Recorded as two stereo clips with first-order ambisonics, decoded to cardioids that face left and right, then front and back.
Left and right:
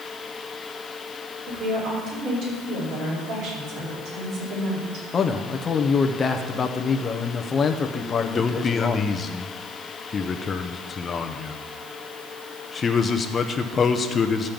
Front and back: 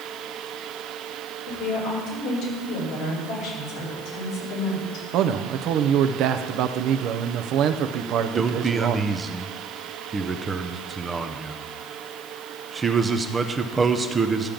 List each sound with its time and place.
1.5 s a woman speaking: 40° right, 5.5 m
5.1 s a man speaking: 155° left, 0.7 m
8.3 s a man speaking: 120° left, 0.6 m